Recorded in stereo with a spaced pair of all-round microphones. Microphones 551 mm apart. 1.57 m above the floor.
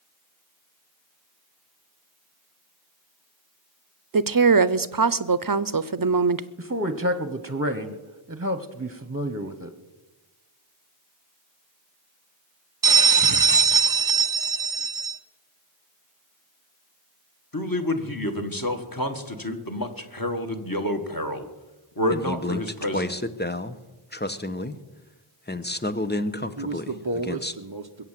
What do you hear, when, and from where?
4.1 s a woman speaking: 40° right (ahead or behind), 0.6 m
6.6 s a man speaking: 25° right (ahead or behind), 0.8 m
12.8 s a bell: 35° right (ahead or behind), 0.8 m
17.5 s a man speaking: 40° left (ahead or behind), 1.6 m
22.1 s a man speaking: 20° left (ahead or behind), 0.8 m
26.6 s a man speaking: 45° right (ahead or behind), 0.8 m